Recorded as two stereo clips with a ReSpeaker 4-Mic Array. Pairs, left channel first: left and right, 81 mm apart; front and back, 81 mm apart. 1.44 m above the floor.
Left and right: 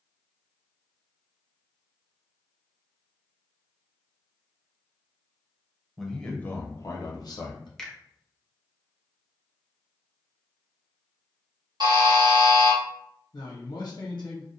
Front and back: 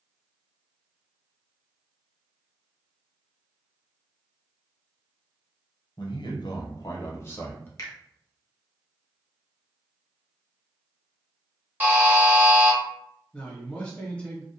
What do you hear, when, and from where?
6.0 s a man speaking: 5° right, 0.6 m; by 7.7 s 65° left, 1.0 m
7.8 s a finger snap: 5° left, 0.6 m
11.8 s a buzzer: 115° right, 1.0 m
13.3 s a man speaking: 75° left, 0.9 m